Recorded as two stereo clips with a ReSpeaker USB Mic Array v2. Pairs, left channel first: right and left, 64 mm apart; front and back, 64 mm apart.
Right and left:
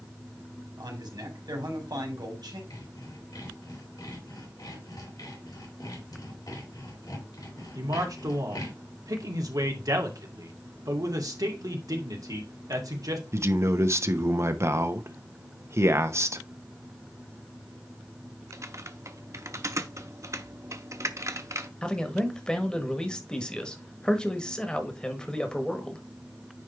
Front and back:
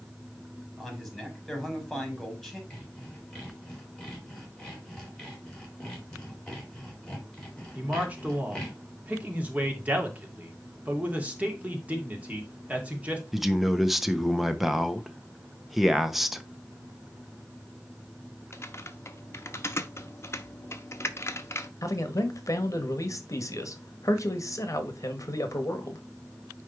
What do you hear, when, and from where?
0.8 s a man speaking: 90° left, 3.5 m
2.7 s sawing: 80° right, 4 m
7.8 s a man speaking: 115° left, 2 m
13.3 s a man speaking: 95° left, 0.8 m
18.5 s typing on a keyboard: 50° left, 0.8 m
21.8 s a man speaking: 15° right, 1.4 m